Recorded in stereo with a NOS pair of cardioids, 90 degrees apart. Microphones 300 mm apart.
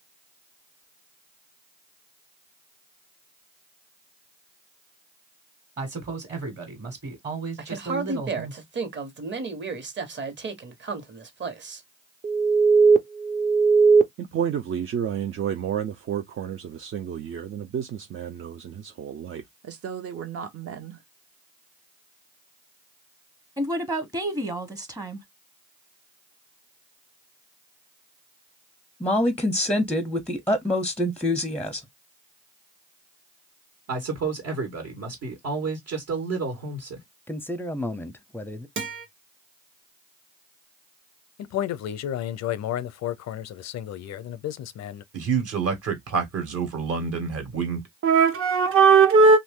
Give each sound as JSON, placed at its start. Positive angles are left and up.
{"t": 5.8, "sound": "a man speaking", "azimuth_deg": -35, "distance_m": 1.5}
{"t": 7.6, "sound": "a man speaking", "azimuth_deg": -40, "distance_m": 1.3}
{"t": 12.2, "sound": "an alarm", "azimuth_deg": -30, "distance_m": 0.6}
{"t": 14.2, "sound": "a man speaking", "azimuth_deg": -45, "distance_m": 0.5}
{"t": 19.6, "sound": "a woman speaking", "azimuth_deg": -55, "distance_m": 1.0}
{"t": 23.6, "sound": "a woman speaking", "azimuth_deg": -10, "distance_m": 0.8}
{"t": 29.0, "sound": "a woman speaking", "azimuth_deg": 5, "distance_m": 0.6}
{"t": 33.9, "sound": "a man speaking", "azimuth_deg": -70, "distance_m": 1.6}
{"t": 37.3, "sound": "a man speaking", "azimuth_deg": 5, "distance_m": 0.6}
{"t": 38.8, "sound": "a guitar", "azimuth_deg": -45, "distance_m": 1.3}
{"t": 41.4, "sound": "a man speaking", "azimuth_deg": 70, "distance_m": 0.5}
{"t": 45.1, "sound": "a man speaking", "azimuth_deg": -55, "distance_m": 1.6}
{"t": 48.0, "sound": "a flute", "azimuth_deg": -50, "distance_m": 1.0}